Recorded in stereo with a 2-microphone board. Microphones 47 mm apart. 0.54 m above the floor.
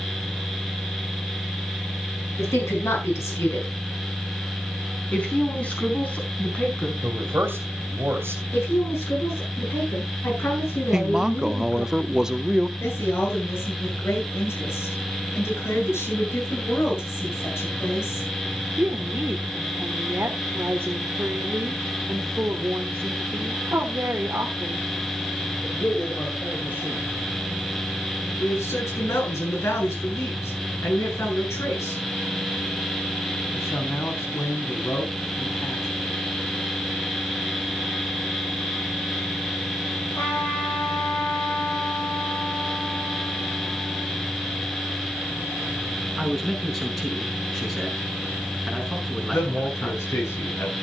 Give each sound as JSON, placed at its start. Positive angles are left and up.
{"t": 2.4, "sound": "a woman speaking", "side_deg": 75, "distance_m": 6.0}
{"t": 5.1, "sound": "a woman speaking", "side_deg": 30, "distance_m": 5.0}
{"t": 7.0, "sound": "a man speaking", "side_deg": -55, "distance_m": 3.0}
{"t": 8.5, "sound": "a woman speaking", "side_deg": 70, "distance_m": 8.5}
{"t": 10.9, "sound": "a man speaking", "side_deg": -15, "distance_m": 0.7}
{"t": 12.8, "sound": "a woman speaking", "side_deg": 70, "distance_m": 8.0}
{"t": 18.8, "sound": "a woman speaking", "side_deg": -50, "distance_m": 1.7}
{"t": 25.6, "sound": "a man speaking", "side_deg": 40, "distance_m": 2.5}
{"t": 28.4, "sound": "a man speaking", "side_deg": 80, "distance_m": 6.5}
{"t": 33.5, "sound": "a man speaking", "side_deg": 75, "distance_m": 5.0}
{"t": 40.1, "sound": "a trumpet", "side_deg": 70, "distance_m": 9.0}
{"t": 46.2, "sound": "a man speaking", "side_deg": 5, "distance_m": 5.0}
{"t": 49.3, "sound": "a man speaking", "side_deg": 75, "distance_m": 6.0}